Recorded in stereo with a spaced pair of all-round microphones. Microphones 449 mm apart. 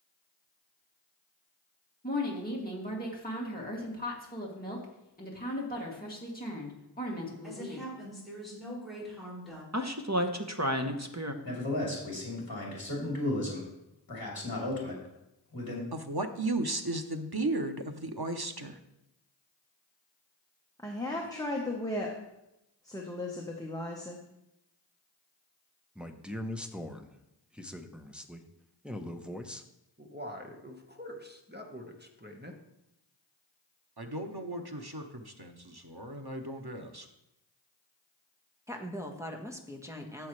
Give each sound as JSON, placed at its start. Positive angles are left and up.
{"t": 2.0, "sound": "a woman speaking", "side_deg": 20, "distance_m": 2.5}
{"t": 7.4, "sound": "a woman speaking", "side_deg": 0, "distance_m": 6.0}
{"t": 9.7, "sound": "a woman speaking", "side_deg": -35, "distance_m": 0.9}
{"t": 11.4, "sound": "a man speaking", "side_deg": 50, "distance_m": 3.0}
{"t": 15.9, "sound": "a woman speaking", "side_deg": -55, "distance_m": 0.8}
{"t": 20.8, "sound": "a woman speaking", "side_deg": 10, "distance_m": 1.1}
{"t": 25.9, "sound": "a man speaking", "side_deg": 0, "distance_m": 0.8}
{"t": 30.0, "sound": "a man speaking", "side_deg": -20, "distance_m": 1.2}
{"t": 34.0, "sound": "a man speaking", "side_deg": -60, "distance_m": 0.9}
{"t": 38.7, "sound": "a woman speaking", "side_deg": -5, "distance_m": 1.2}